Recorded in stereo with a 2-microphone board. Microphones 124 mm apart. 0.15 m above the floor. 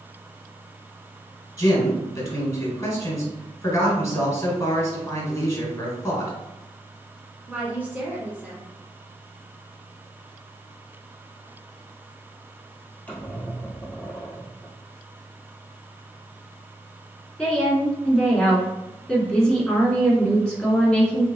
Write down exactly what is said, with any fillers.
Jim, between two questions, forgot himself so far as to find leisure for a thought. Why do you stare at me so? Day in and day out, the busy army of newts go on making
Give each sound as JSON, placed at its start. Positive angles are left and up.
{"t": 1.6, "sound": "a man speaking", "side_deg": 25, "distance_m": 1.5}
{"t": 7.5, "sound": "a woman speaking", "side_deg": -10, "distance_m": 1.3}
{"t": 13.1, "sound": "a squeak", "side_deg": 15, "distance_m": 1.3}
{"t": 17.4, "sound": "a woman speaking", "side_deg": 5, "distance_m": 1.6}